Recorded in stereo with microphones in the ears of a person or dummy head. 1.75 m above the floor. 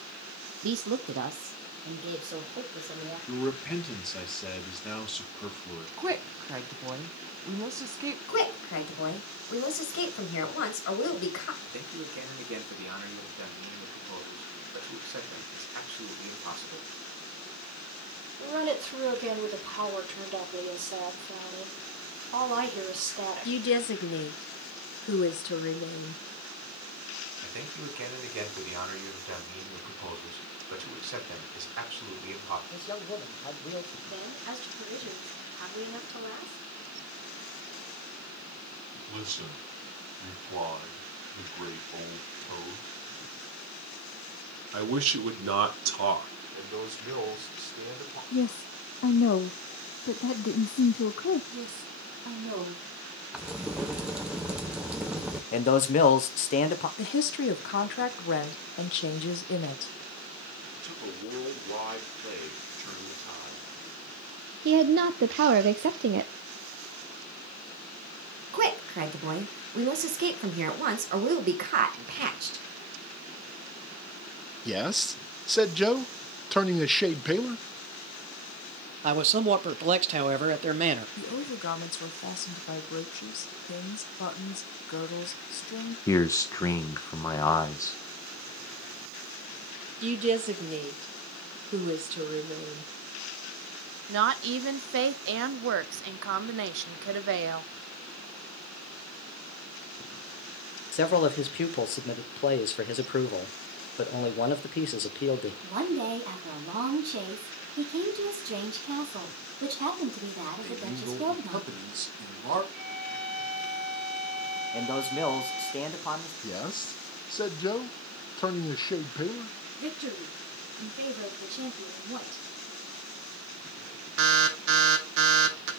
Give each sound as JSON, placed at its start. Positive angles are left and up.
{"t": 0.6, "sound": "a woman speaking", "side_deg": -75, "distance_m": 0.6}
{"t": 3.3, "sound": "a man speaking", "side_deg": 0, "distance_m": 2.0}
{"t": 6.0, "sound": "a woman speaking", "side_deg": -10, "distance_m": 0.8}
{"t": 8.3, "sound": "a woman speaking", "side_deg": 75, "distance_m": 2.5}
{"t": 11.6, "sound": "a man speaking", "side_deg": -75, "distance_m": 3.0}
{"t": 18.4, "sound": "a woman speaking", "side_deg": -75, "distance_m": 4.0}
{"t": 23.4, "sound": "a woman speaking", "side_deg": 60, "distance_m": 1.0}
{"t": 27.4, "sound": "a man speaking", "side_deg": -75, "distance_m": 4.5}
{"t": 32.7, "sound": "a man speaking", "side_deg": 25, "distance_m": 1.3}
{"t": 34.0, "sound": "a woman speaking", "side_deg": -70, "distance_m": 4.0}
{"t": 39.1, "sound": "a man speaking", "side_deg": -85, "distance_m": 4.0}
{"t": 44.7, "sound": "a man speaking", "side_deg": -85, "distance_m": 1.5}
{"t": 46.5, "sound": "a man speaking", "side_deg": -75, "distance_m": 4.0}
{"t": 48.3, "sound": "a woman speaking", "side_deg": 60, "distance_m": 0.6}
{"t": 51.5, "sound": "a woman speaking", "side_deg": -70, "distance_m": 3.5}
{"t": 53.3, "sound": "a crack", "side_deg": -5, "distance_m": 0.7}
{"t": 55.5, "sound": "a man speaking", "side_deg": 40, "distance_m": 0.6}
{"t": 57.0, "sound": "a woman speaking", "side_deg": 60, "distance_m": 1.1}
{"t": 60.7, "sound": "a man speaking", "side_deg": -65, "distance_m": 3.5}
{"t": 64.7, "sound": "a woman speaking", "side_deg": -60, "distance_m": 0.5}
{"t": 68.5, "sound": "a woman speaking", "side_deg": -45, "distance_m": 1.5}
{"t": 74.7, "sound": "a man speaking", "side_deg": -5, "distance_m": 0.5}
{"t": 79.0, "sound": "a man speaking", "side_deg": -40, "distance_m": 0.7}
{"t": 81.2, "sound": "a woman speaking", "side_deg": 65, "distance_m": 1.0}
{"t": 86.1, "sound": "a man speaking", "side_deg": 20, "distance_m": 0.7}
{"t": 90.0, "sound": "a woman speaking", "side_deg": -40, "distance_m": 1.5}
{"t": 94.1, "sound": "a woman speaking", "side_deg": -60, "distance_m": 0.6}
{"t": 100.9, "sound": "a man speaking", "side_deg": 50, "distance_m": 0.7}
{"t": 105.6, "sound": "a woman speaking", "side_deg": -45, "distance_m": 2.5}
{"t": 110.6, "sound": "a man speaking", "side_deg": -65, "distance_m": 1.4}
{"t": 112.7, "sound": "a violin", "side_deg": -25, "distance_m": 1.8}
{"t": 114.7, "sound": "a man speaking", "side_deg": 5, "distance_m": 1.5}
{"t": 116.4, "sound": "a man speaking", "side_deg": 25, "distance_m": 0.6}
{"t": 119.8, "sound": "a woman speaking", "side_deg": -75, "distance_m": 3.0}
{"t": 124.2, "sound": "an alarm", "side_deg": -70, "distance_m": 2.5}